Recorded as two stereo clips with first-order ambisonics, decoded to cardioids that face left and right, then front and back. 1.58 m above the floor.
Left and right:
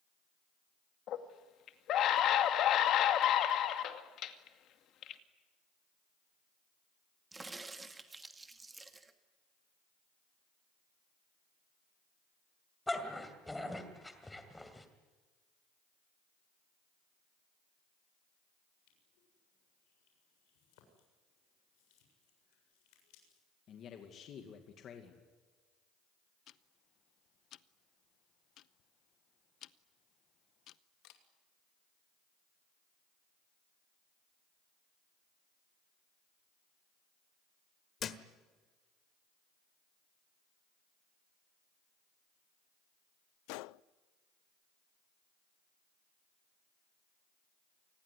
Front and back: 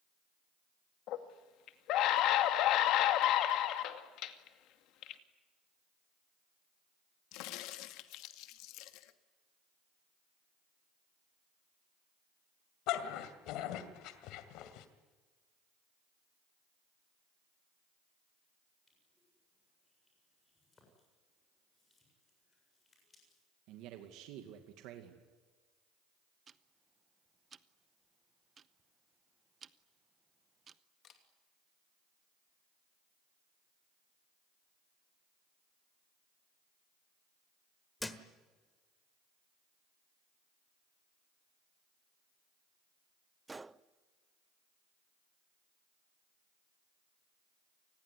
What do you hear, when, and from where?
1.1 s a scream: 40° left, 2 m
7.3 s a crack: 10° right, 1.6 m
12.9 s a dog barking: 5° left, 2.5 m
18.9 s crushing: 75° left, 7 m
23.7 s a man speaking: 145° left, 2 m
26.5 s ticking: 120° left, 0.7 m
31.0 s a camera shutter: 60° left, 3 m
38.0 s a thud: 80° left, 1.4 m
43.5 s a gunshot: 100° left, 0.5 m